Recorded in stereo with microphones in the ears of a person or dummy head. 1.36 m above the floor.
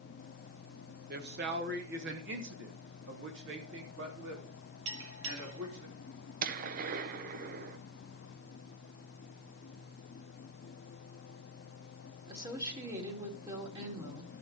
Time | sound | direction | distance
1.1 | a man speaking | 45° right (ahead or behind) | 1.5 m
4.8 | a bell | 75° right (ahead or behind) | 2.5 m
6.4 | a gunshot | 50° right (ahead or behind) | 0.9 m
12.3 | a woman speaking | 30° right (ahead or behind) | 2.5 m